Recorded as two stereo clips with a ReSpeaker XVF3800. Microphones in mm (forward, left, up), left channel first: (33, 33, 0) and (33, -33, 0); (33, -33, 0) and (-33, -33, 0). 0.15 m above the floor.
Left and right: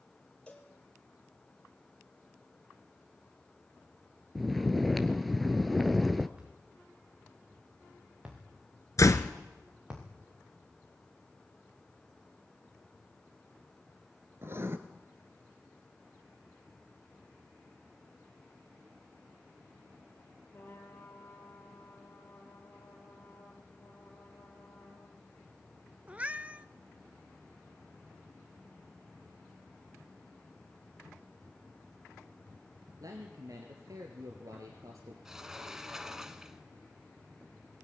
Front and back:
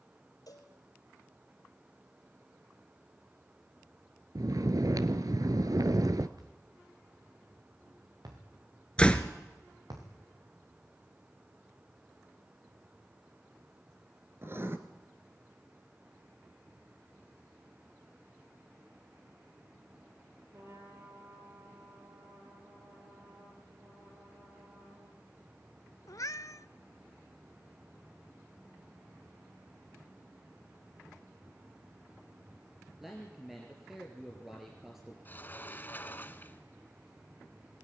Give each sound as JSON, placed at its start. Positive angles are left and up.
{"t": 0.5, "sound": "a cowbell", "azimuth_deg": 15, "distance_m": 3.5}
{"t": 4.3, "sound": "snoring", "azimuth_deg": 180, "distance_m": 0.9}
{"t": 6.4, "sound": "a thud", "azimuth_deg": -165, "distance_m": 5.0}
{"t": 9.0, "sound": "a door slam", "azimuth_deg": 70, "distance_m": 1.3}
{"t": 14.4, "sound": "writing", "azimuth_deg": -135, "distance_m": 1.7}
{"t": 20.5, "sound": "a trumpet", "azimuth_deg": 145, "distance_m": 4.0}
{"t": 26.1, "sound": "a cat meowing", "azimuth_deg": -25, "distance_m": 0.6}
{"t": 33.0, "sound": "a man speaking", "azimuth_deg": -95, "distance_m": 3.0}
{"t": 35.2, "sound": "a sliding door", "azimuth_deg": -15, "distance_m": 1.3}